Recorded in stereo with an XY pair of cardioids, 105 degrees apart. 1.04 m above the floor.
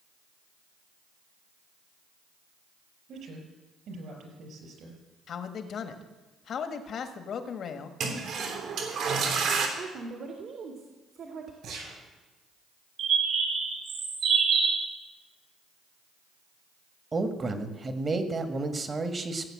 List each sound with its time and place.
3.1 s a woman speaking: 60° right, 5.5 m
5.3 s a man speaking: 55° left, 1.5 m
8.0 s a toilet flushing: 65° right, 3 m
9.8 s a woman speaking: 55° right, 2 m
11.6 s a gunshot: 65° right, 7.5 m
13.0 s a bird: 65° right, 5 m
17.1 s a man speaking: 30° right, 1.6 m